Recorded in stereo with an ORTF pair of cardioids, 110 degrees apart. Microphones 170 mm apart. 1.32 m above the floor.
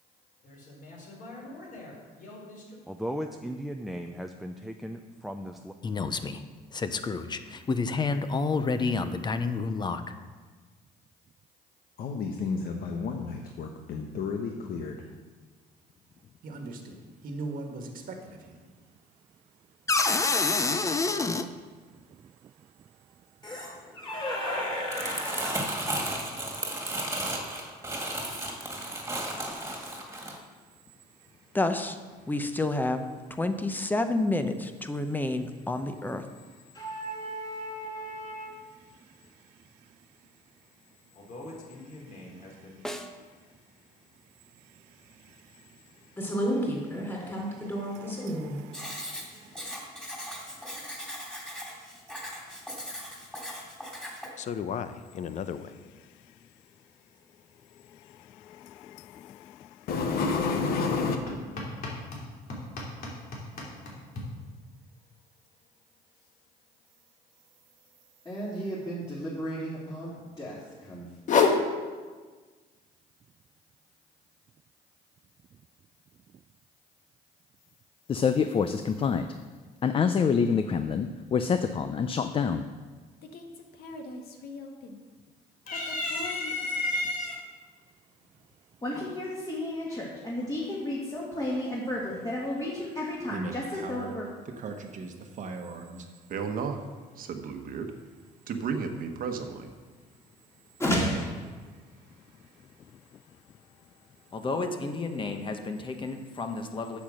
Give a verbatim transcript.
There's a massive iron ore there, yelled Mister Although its Indian name has been taken from this... He knows me, said Scrooge, with his hand already on the dining room lock. All these things have by one night's work been thoroughly cleared. He understood. He knew what was expected of him. Thus, we still have twenty-seven minutes to remain on the Earth. Although its Indian name has been... The saloon keeper had come to the door of the saloon. So do I, in another way. And he had been deliberating upon death. The Soviet forces complied, and as they were leaving the Kremlin, were set upon and shot down. The gates of paradise reopened, but the One can hear the singing in church, and the deacon reads so plainly and verbally that it will reach you every time, just as though it were... The cartridges, the firearms. Fail not, said Bluebeard, to bring it me presently. Although its Indian name has been taken from this lovely...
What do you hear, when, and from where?
0.4 s a man speaking: 55° left, 4.5 m
2.9 s a man speaking: straight ahead, 0.5 m
5.8 s a man speaking: 25° left, 0.8 m
12.0 s a man speaking: 60° left, 1.1 m
16.4 s a man speaking: 55° right, 1.5 m
19.9 s a cupboard door: 20° left, 0.6 m
23.4 s a squeak: 25° left, 4.5 m
24.9 s crumpling: 15° right, 2 m
31.6 s a woman speaking: 10° left, 0.8 m
36.8 s a flute: 20° left, 2 m
41.1 s a man speaking: 55° left, 3.5 m
42.9 s a snare drum: 5° left, 0.8 m
46.2 s a woman speaking: 15° left, 4 m
48.7 s writing: 5° left, 3 m
54.4 s a man speaking: 50° left, 0.7 m
59.9 s writing: 70° left, 1.2 m
61.3 s hammering: 60° left, 3 m
68.2 s a man speaking: 20° left, 3.5 m
71.3 s a whoosh: 50° left, 1.2 m
78.1 s a man speaking: 30° left, 0.5 m
83.2 s a woman speaking: 70° left, 1.8 m
85.7 s a cat meowing: 60° left, 2.5 m
88.8 s a woman speaking: 20° left, 2 m
93.3 s a man speaking: 45° right, 1.2 m
96.3 s a man speaking: 60° right, 1.2 m
100.8 s a whoosh: 15° left, 2.5 m
104.3 s a man speaking: 30° left, 1.2 m